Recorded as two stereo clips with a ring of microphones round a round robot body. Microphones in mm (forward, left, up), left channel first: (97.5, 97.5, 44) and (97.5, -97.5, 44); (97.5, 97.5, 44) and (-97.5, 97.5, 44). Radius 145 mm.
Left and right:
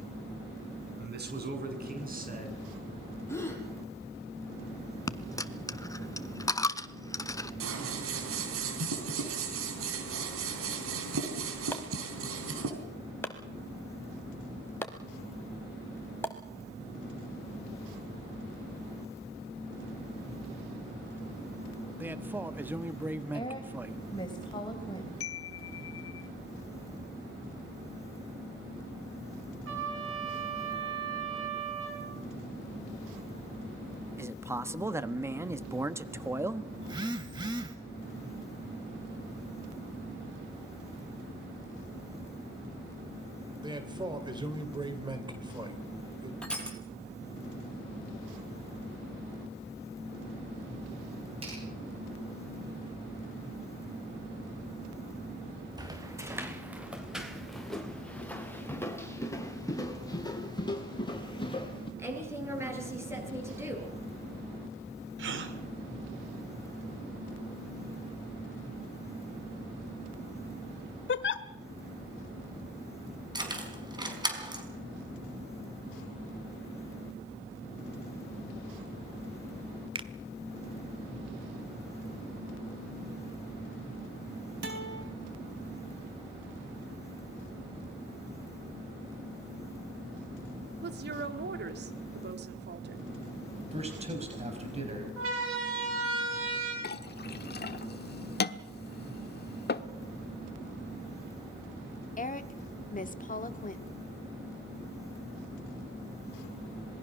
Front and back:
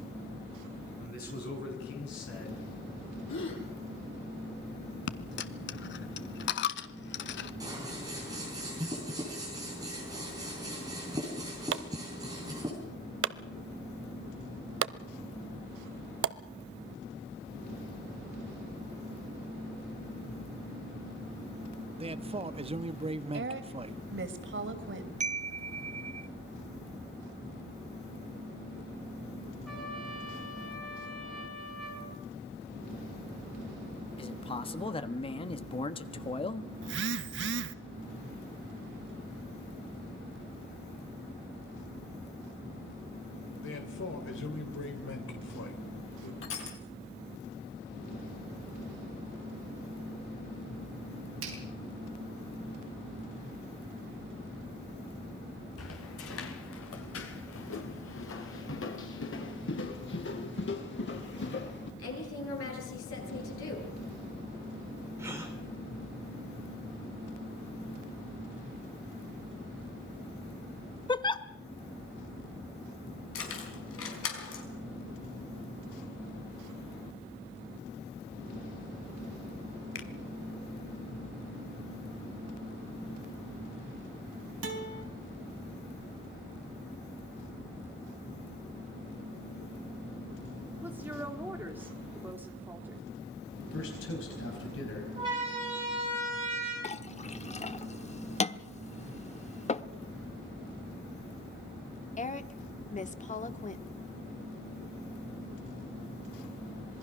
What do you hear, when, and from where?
1.0 s a man speaking: 60° right, 6 m; by 2.6 s 40° right, 7 m
3.3 s a gasp: 15° left, 6 m
5.1 s a dropped coin: 20° left, 1.1 m
7.6 s scissors: 105° right, 3.5 m
11.7 s chopping: 170° left, 0.8 m
22.0 s a man speaking: 160° right, 0.7 m
23.3 s a woman speaking: 165° left, 3 m
25.2 s a chime: 125° left, 0.6 m
29.6 s a trumpet: 90° right, 7.5 m
34.2 s a man speaking: 25° right, 1.3 m
36.8 s a phone buzzing: 165° right, 0.5 m
43.6 s a man speaking: 25° right, 3 m
46.4 s crushing: 5° left, 8 m
51.4 s a finger snap: 160° right, 7 m
55.8 s footsteps: 20° right, 3 m; by 61.9 s 25° left, 6.5 m
62.0 s a woman speaking: 15° right, 10 m
65.2 s a gasp: 100° right, 2.5 m
71.1 s a giggle: 70° left, 1.3 m
73.3 s keys jangling: 20° right, 5 m
80.0 s a finger snap: 25° right, 1.6 m
84.6 s a guitar: 140° right, 3 m
90.8 s a woman speaking: 100° right, 1.9 m
93.7 s a man speaking: 35° right, 4.5 m
95.2 s a siren: 105° right, 8 m; by 96.7 s 115° right, 7.5 m
96.8 s a clink: 55° left, 1.2 m
102.2 s a woman speaking: 45° left, 1.6 m